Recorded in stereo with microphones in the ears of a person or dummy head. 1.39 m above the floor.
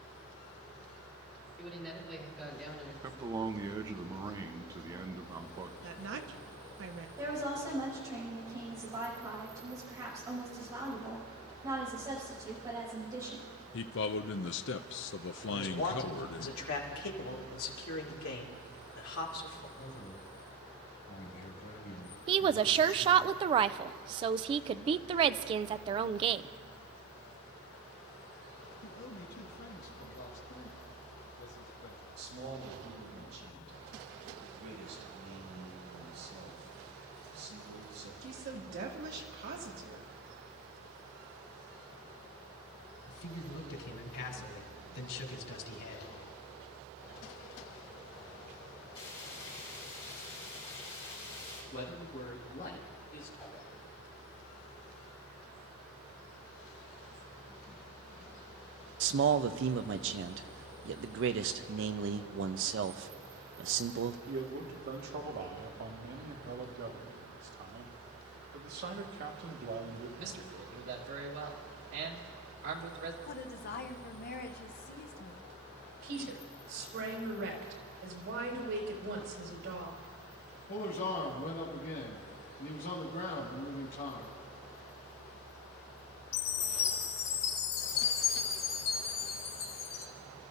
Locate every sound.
1.6 s a man speaking: centre (ahead or behind), 4 m
3.0 s a man speaking: 20° right (ahead or behind), 1.0 m
5.8 s a woman speaking: 70° right (ahead or behind), 1.2 m
7.2 s a woman speaking: 20° right (ahead or behind), 7 m
13.7 s a man speaking: 60° left (ahead or behind), 0.5 m
15.5 s a man speaking: 75° left (ahead or behind), 2.5 m
19.8 s a man speaking: 50° left (ahead or behind), 6.5 m
22.3 s a woman speaking: 35° right (ahead or behind), 0.5 m
28.8 s a man speaking: 60° left (ahead or behind), 2 m
32.2 s a man speaking: 60° right (ahead or behind), 5 m
38.2 s a woman speaking: 60° right (ahead or behind), 2.5 m
43.1 s a man speaking: 65° left (ahead or behind), 4 m
49.0 s frying: 30° left (ahead or behind), 6.5 m
51.7 s a man speaking: 45° left (ahead or behind), 2.5 m
53.4 s a whoosh: 5° left (ahead or behind), 6.5 m
59.0 s a man speaking: 60° right (ahead or behind), 0.8 m
64.3 s a man speaking: 55° right (ahead or behind), 1.9 m
70.2 s a man speaking: 80° right, 2.5 m
73.2 s a woman speaking: 50° left (ahead or behind), 1.0 m
76.0 s a woman speaking: 85° right, 5 m
80.7 s a man speaking: 45° left (ahead or behind), 2.5 m
86.3 s a chime: 45° left (ahead or behind), 1.7 m